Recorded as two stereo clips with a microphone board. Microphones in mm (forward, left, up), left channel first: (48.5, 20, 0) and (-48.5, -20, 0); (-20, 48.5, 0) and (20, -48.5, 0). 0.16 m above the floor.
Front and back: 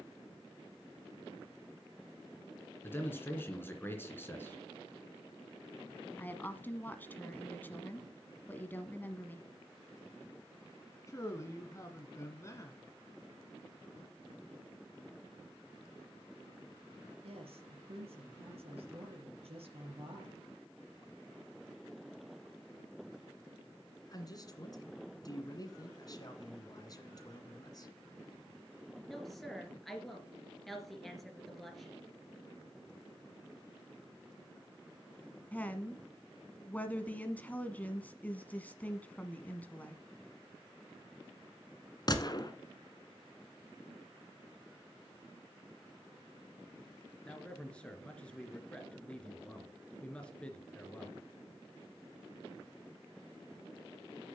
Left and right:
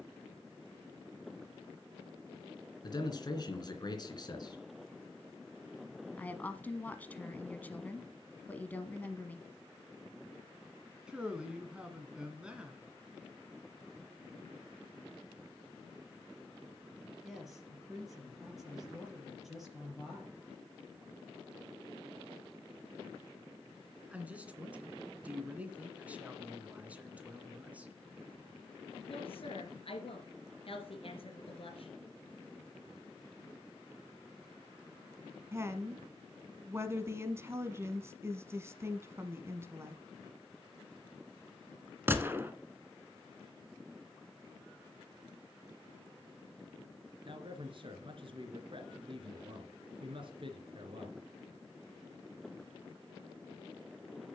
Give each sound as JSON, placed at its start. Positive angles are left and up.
{"t": 2.8, "sound": "a man speaking", "azimuth_deg": 85, "distance_m": 2.5}
{"t": 6.2, "sound": "a woman speaking", "azimuth_deg": 65, "distance_m": 1.1}
{"t": 11.1, "sound": "a man speaking", "azimuth_deg": 5, "distance_m": 1.2}
{"t": 17.2, "sound": "a woman speaking", "azimuth_deg": -155, "distance_m": 4.5}
{"t": 24.1, "sound": "a man speaking", "azimuth_deg": 0, "distance_m": 1.9}
{"t": 29.1, "sound": "a woman speaking", "azimuth_deg": 110, "distance_m": 2.5}
{"t": 35.5, "sound": "a woman speaking", "azimuth_deg": -35, "distance_m": 1.1}
{"t": 42.1, "sound": "a gunshot", "azimuth_deg": -5, "distance_m": 1.0}
{"t": 47.2, "sound": "a man speaking", "azimuth_deg": -55, "distance_m": 1.8}